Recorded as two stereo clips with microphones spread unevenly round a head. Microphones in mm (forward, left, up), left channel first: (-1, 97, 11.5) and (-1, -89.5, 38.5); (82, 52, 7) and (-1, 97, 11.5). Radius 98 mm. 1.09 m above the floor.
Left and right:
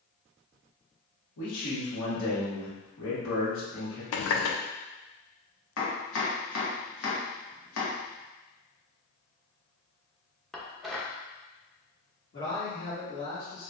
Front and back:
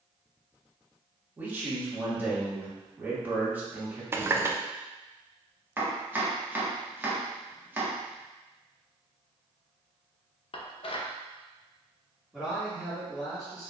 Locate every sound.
1.4 s a man speaking: 80° left, 1.7 m
4.1 s a running tap: 85° left, 0.5 m
5.8 s chopping: 85° left, 1.4 m
10.5 s dishes clattering: straight ahead, 0.6 m
12.3 s a man speaking: 60° left, 1.8 m